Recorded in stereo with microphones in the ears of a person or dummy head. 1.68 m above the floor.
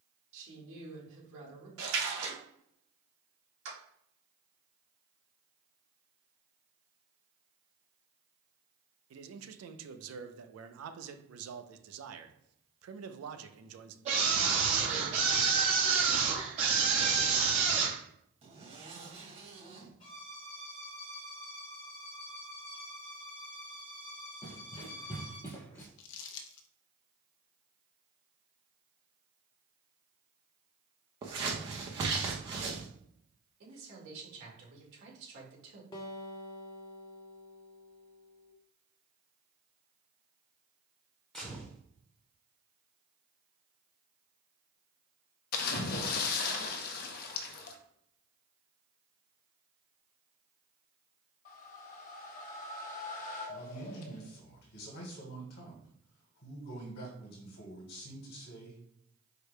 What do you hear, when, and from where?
0.3 s a woman speaking: 75° right (ahead or behind), 1.9 m
1.8 s a splash: 85° right, 1.5 m
3.6 s a clap: 80° right, 2.5 m
9.1 s a man speaking: 80° right, 0.6 m
14.1 s a scream: 40° right (ahead or behind), 0.7 m
18.4 s a zipper: 45° right (ahead or behind), 2 m
20.0 s a violin: 15° left (ahead or behind), 0.9 m
24.4 s running footsteps: 35° left (ahead or behind), 2.0 m; by 25.9 s 10° left (ahead or behind), 1.6 m
26.0 s crumpling: 75° left (ahead or behind), 0.7 m
31.2 s scissors: 25° right (ahead or behind), 0.6 m
33.6 s a man speaking: 65° right (ahead or behind), 1.9 m
35.9 s a guitar: 20° left (ahead or behind), 0.5 m
41.3 s a gunshot: centre (ahead or behind), 0.9 m
45.5 s a splash: 60° left (ahead or behind), 0.7 m
51.5 s a whoosh: 45° left (ahead or behind), 0.8 m
53.5 s a man speaking: 60° left (ahead or behind), 1.4 m